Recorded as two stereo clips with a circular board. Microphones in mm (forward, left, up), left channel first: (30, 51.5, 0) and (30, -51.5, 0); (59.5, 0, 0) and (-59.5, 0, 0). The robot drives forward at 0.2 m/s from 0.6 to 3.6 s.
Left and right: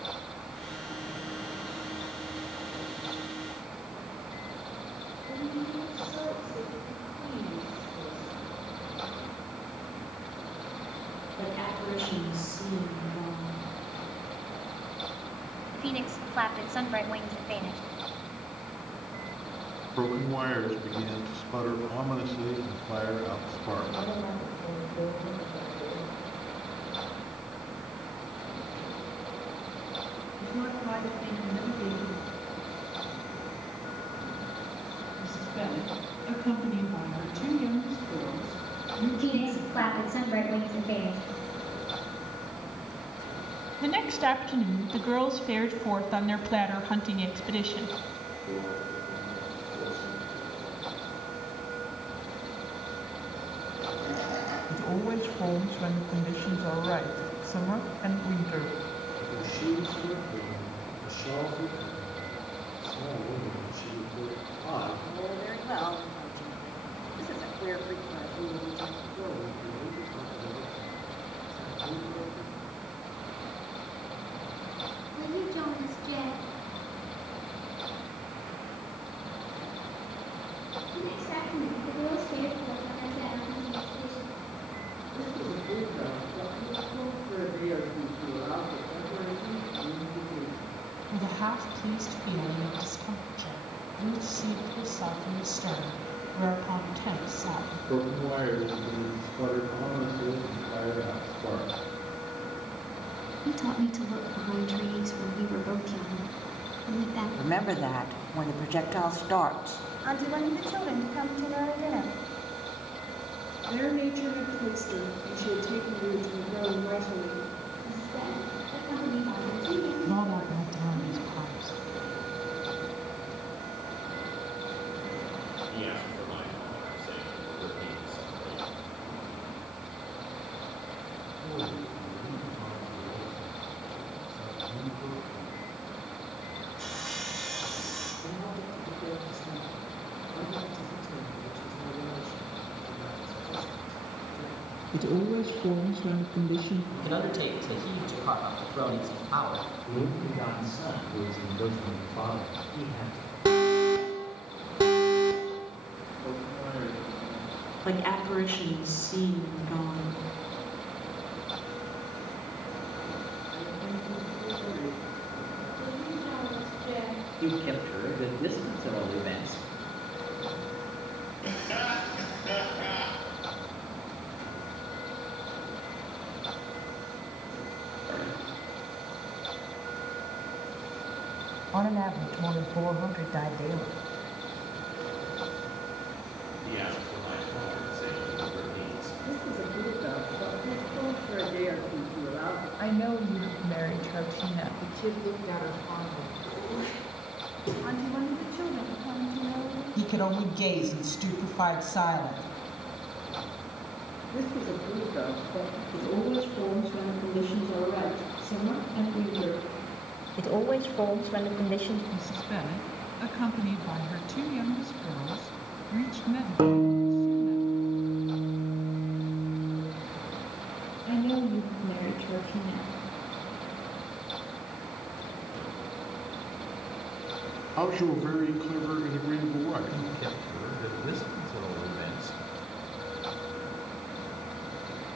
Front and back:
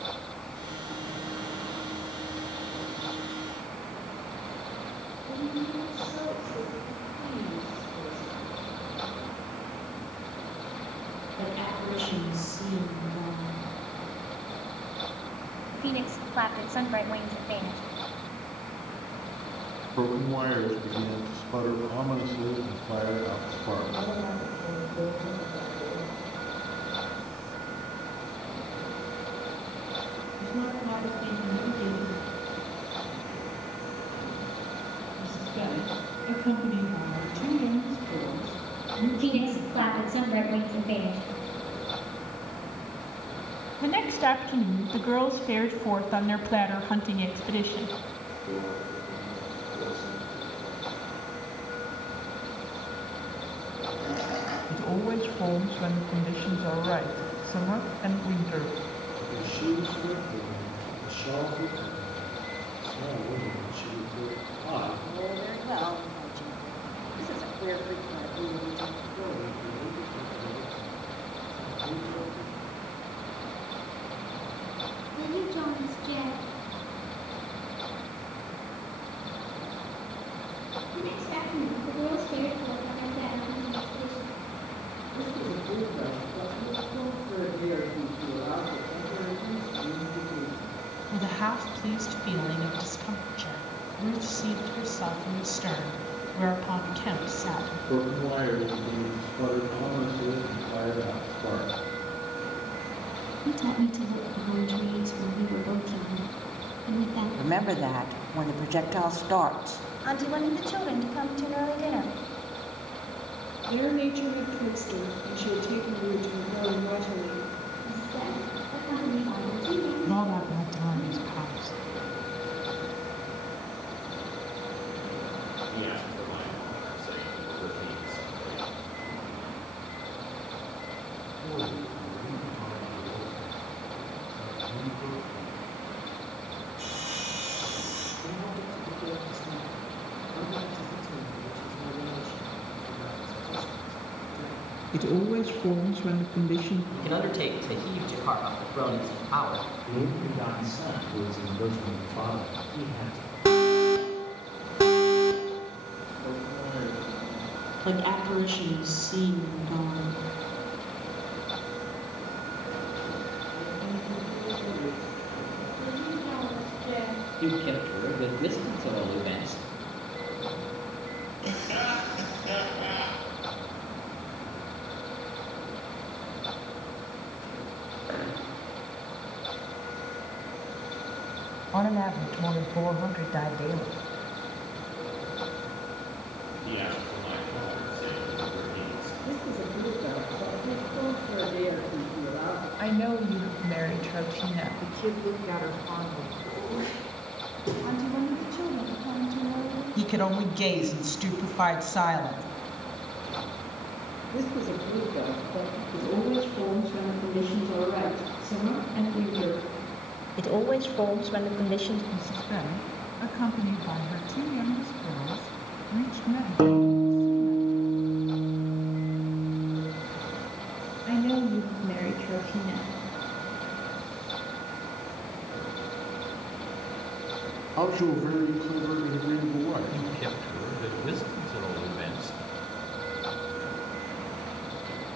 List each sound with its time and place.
5.2 s a woman speaking: 120° right, 3 m
11.4 s a woman speaking: 150° left, 5.5 m
15.7 s a woman speaking: 165° right, 1.0 m
20.0 s a man speaking: straight behind, 1.5 m
23.9 s a woman speaking: 120° left, 5.5 m
30.4 s a woman speaking: 165° right, 3.5 m
35.2 s a woman speaking: 175° right, 4.5 m
39.1 s a woman speaking: 150° left, 5 m
43.8 s a woman speaking: 25° right, 1.0 m
48.5 s a microwave: 100° right, 9.5 m
54.7 s a woman speaking: 65° left, 1.1 m
59.2 s a man speaking: 135° left, 4 m
65.0 s a woman speaking: 135° left, 1.4 m
69.0 s a man speaking: 140° right, 3 m
75.2 s a woman speaking: 130° right, 2.5 m
81.0 s a woman speaking: 145° left, 3.5 m
85.1 s a man speaking: 145° right, 3.5 m
91.1 s a woman speaking: 90° right, 1.5 m
97.9 s a man speaking: 135° right, 5 m
103.5 s a woman speaking: 175° right, 1.8 m
107.4 s a woman speaking: 135° left, 1.1 m
110.0 s a woman speaking: 85° right, 1.4 m
113.7 s a woman speaking: 150° right, 3.5 m
117.8 s a woman speaking: 125° right, 7.5 m
120.0 s a woman speaking: 85° right, 1.7 m
125.7 s a man speaking: 120° right, 5.5 m
131.3 s a man speaking: 110° right, 2.5 m
136.8 s sawing: 175° left, 3 m
138.2 s a man speaking: 125° left, 2.5 m
144.9 s a woman speaking: 75° right, 1.7 m
146.9 s a man speaking: 105° right, 2 m
149.9 s a man speaking: 130° left, 9 m
153.4 s an alarm: 120° right, 2.0 m
156.2 s a man speaking: 170° right, 6 m
157.8 s a woman speaking: 150° left, 2.5 m
163.5 s a man speaking: straight behind, 3.5 m
165.8 s a woman speaking: 130° right, 9 m
167.4 s a man speaking: 155° right, 3 m
171.4 s laughter: 160° left, 5.5 m
178.1 s a dropped coin: 105° right, 6 m
181.7 s a woman speaking: 70° right, 1.3 m
186.7 s a man speaking: 145° right, 4.5 m
189.2 s a man speaking: 155° right, 3 m
192.8 s a woman speaking: 95° left, 1.3 m
194.8 s a woman speaking: 115° left, 2.5 m
196.4 s throat clearing: 120° left, 5.5 m
197.8 s a woman speaking: 155° right, 1.7 m
200.0 s a woman speaking: 90° left, 1.6 m
204.3 s a man speaking: 165° left, 3 m
205.9 s a woman speaking: 95° left, 6.5 m
210.4 s a woman speaking: 70° left, 1.0 m
212.1 s a woman speaking: straight ahead, 1.1 m
216.6 s a guitar: 125° right, 4.5 m
221.1 s a woman speaking: 85° left, 4 m
227.8 s a man speaking: 165° right, 1.7 m
229.9 s a man speaking: 100° right, 1.1 m